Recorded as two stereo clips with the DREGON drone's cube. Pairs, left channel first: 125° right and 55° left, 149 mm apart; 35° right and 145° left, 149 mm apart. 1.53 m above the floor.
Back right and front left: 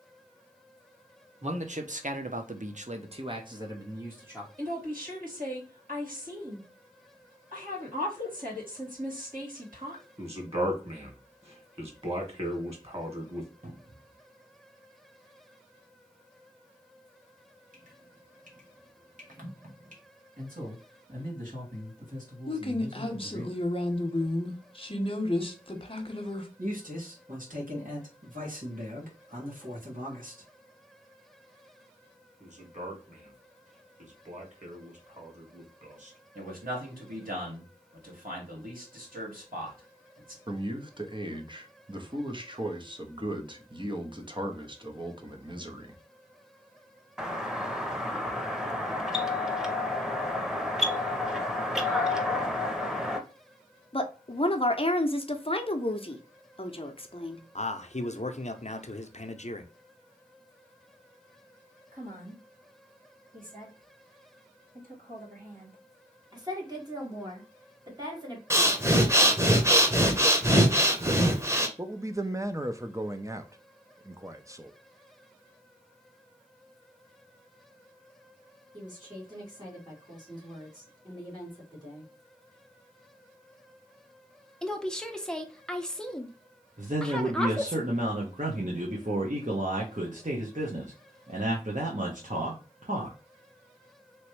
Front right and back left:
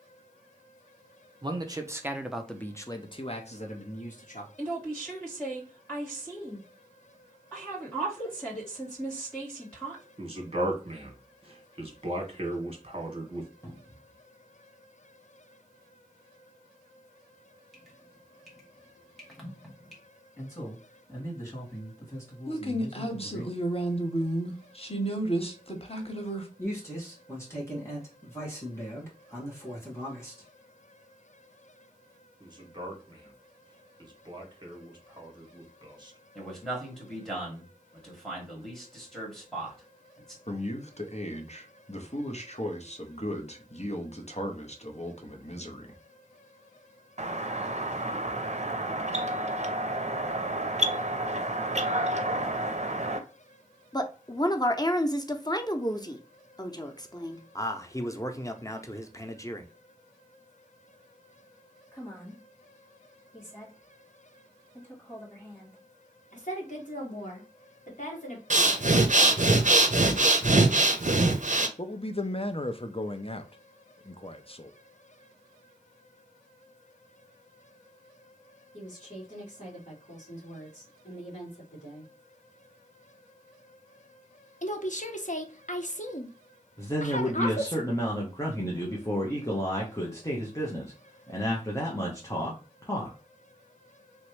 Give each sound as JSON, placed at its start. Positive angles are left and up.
{"t": 1.4, "sound": "a man speaking", "azimuth_deg": 90, "distance_m": 0.9}
{"t": 4.6, "sound": "a woman speaking", "azimuth_deg": 40, "distance_m": 2.5}
{"t": 10.2, "sound": "a man speaking", "azimuth_deg": 100, "distance_m": 1.6}
{"t": 13.6, "sound": "a cupboard door", "azimuth_deg": 35, "distance_m": 1.2}
{"t": 17.7, "sound": "dripping", "azimuth_deg": 55, "distance_m": 1.5}
{"t": 20.4, "sound": "a man speaking", "azimuth_deg": 35, "distance_m": 3.0}
{"t": 22.5, "sound": "a woman speaking", "azimuth_deg": -75, "distance_m": 0.9}
{"t": 26.6, "sound": "a man speaking", "azimuth_deg": 35, "distance_m": 1.6}
{"t": 32.4, "sound": "a man speaking", "azimuth_deg": 85, "distance_m": 1.5}
{"t": 36.4, "sound": "a man speaking", "azimuth_deg": 50, "distance_m": 2.0}
{"t": 40.5, "sound": "a man speaking", "azimuth_deg": 0, "distance_m": 0.9}
{"t": 47.2, "sound": "a doorbell", "azimuth_deg": 140, "distance_m": 0.6}
{"t": 53.9, "sound": "a woman speaking", "azimuth_deg": -90, "distance_m": 0.7}
{"t": 57.5, "sound": "a man speaking", "azimuth_deg": -100, "distance_m": 0.6}
{"t": 61.9, "sound": "a woman speaking", "azimuth_deg": 40, "distance_m": 2.5}
{"t": 66.3, "sound": "a woman speaking", "azimuth_deg": -5, "distance_m": 1.6}
{"t": 68.5, "sound": "breathing", "azimuth_deg": 125, "distance_m": 0.6}
{"t": 71.8, "sound": "a man speaking", "azimuth_deg": -5, "distance_m": 0.5}
{"t": 78.7, "sound": "a woman speaking", "azimuth_deg": -5, "distance_m": 2.0}
{"t": 84.6, "sound": "a woman speaking", "azimuth_deg": -40, "distance_m": 0.8}
{"t": 86.8, "sound": "a man speaking", "azimuth_deg": 35, "distance_m": 0.9}